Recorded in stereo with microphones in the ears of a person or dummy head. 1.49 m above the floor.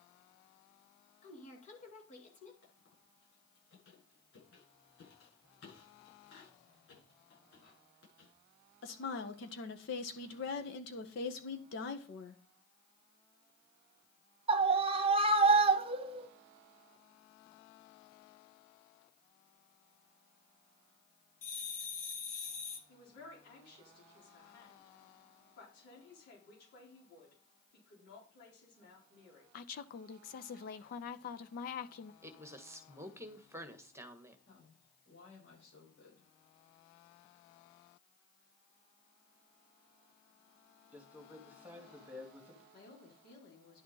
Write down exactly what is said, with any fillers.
Come here, come directly. It's Nipka. A smile can turn a face we dread into a face we'd die for. He was very anxious to kiss her hand, but turn his head which way he would, he could not place his mouth near it. I chuckled excessively when I thought of my acumen. It was a smoking furnace down there. Oh, why am I so good? Just over the side of the bed was a... My only feeling was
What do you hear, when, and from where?
1.2 s a woman speaking: 40° left (ahead or behind), 2.5 m
2.6 s a squeak: 70° left (ahead or behind), 8 m
8.8 s a woman speaking: 60° left (ahead or behind), 1.5 m
14.5 s a scream: 30° right (ahead or behind), 1.2 m
21.4 s a bell: 50° left (ahead or behind), 1.4 m
22.9 s a man speaking: 65° left (ahead or behind), 4.5 m
29.5 s a woman speaking: 55° left (ahead or behind), 0.8 m
32.2 s a woman speaking: 15° right (ahead or behind), 1.3 m
34.5 s a woman speaking: 65° left (ahead or behind), 6.5 m
40.9 s a man speaking: 10° right (ahead or behind), 2 m
42.7 s a woman speaking: 60° left (ahead or behind), 3.5 m